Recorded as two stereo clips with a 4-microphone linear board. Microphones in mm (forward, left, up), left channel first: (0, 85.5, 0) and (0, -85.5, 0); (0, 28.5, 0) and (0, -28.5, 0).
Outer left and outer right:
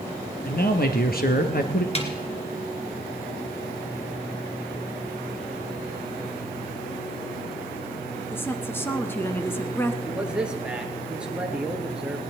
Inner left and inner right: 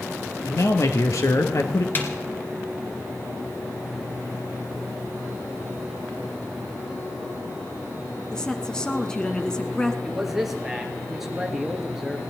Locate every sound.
0.5 s a man speaking: 65° left (ahead or behind), 3 m; by 1.9 s 60° left (ahead or behind), 2 m
1.9 s a snare drum: 40° left (ahead or behind), 2.5 m
8.3 s a woman speaking: 15° left (ahead or behind), 1.7 m
10.0 s a man speaking: 5° right (ahead or behind), 3 m